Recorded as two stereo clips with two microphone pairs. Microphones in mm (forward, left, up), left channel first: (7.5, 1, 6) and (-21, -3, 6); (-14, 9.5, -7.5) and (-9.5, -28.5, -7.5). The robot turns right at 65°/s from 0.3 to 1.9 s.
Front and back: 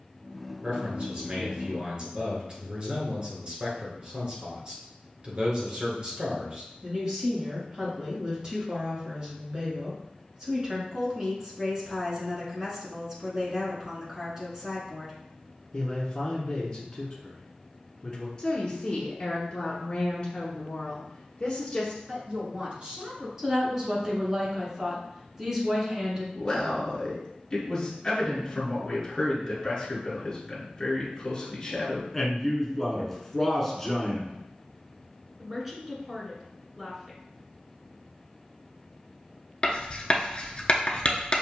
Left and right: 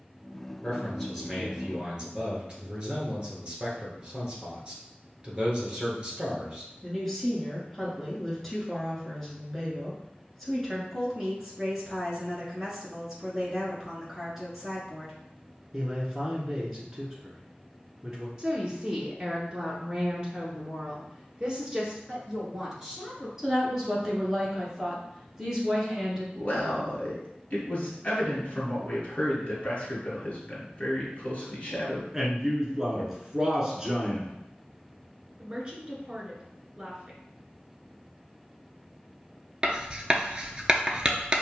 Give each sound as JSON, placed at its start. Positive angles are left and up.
{"t": 0.6, "sound": "a man speaking", "azimuth_deg": 145, "distance_m": 1.7}
{"t": 6.8, "sound": "a woman speaking", "azimuth_deg": 180, "distance_m": 1.7}
{"t": 10.9, "sound": "a woman speaking", "azimuth_deg": -145, "distance_m": 1.5}
{"t": 15.7, "sound": "a man speaking", "azimuth_deg": -25, "distance_m": 1.1}
{"t": 18.4, "sound": "a woman speaking", "azimuth_deg": -20, "distance_m": 1.2}
{"t": 22.1, "sound": "a woman speaking", "azimuth_deg": -155, "distance_m": 1.5}
{"t": 23.4, "sound": "a woman speaking", "azimuth_deg": -135, "distance_m": 1.4}
{"t": 26.4, "sound": "a man speaking", "azimuth_deg": 70, "distance_m": 2.0}
{"t": 32.1, "sound": "a man speaking", "azimuth_deg": -55, "distance_m": 1.1}
{"t": 35.4, "sound": "a woman speaking", "azimuth_deg": -100, "distance_m": 1.3}
{"t": 39.6, "sound": "writing", "azimuth_deg": -30, "distance_m": 0.6}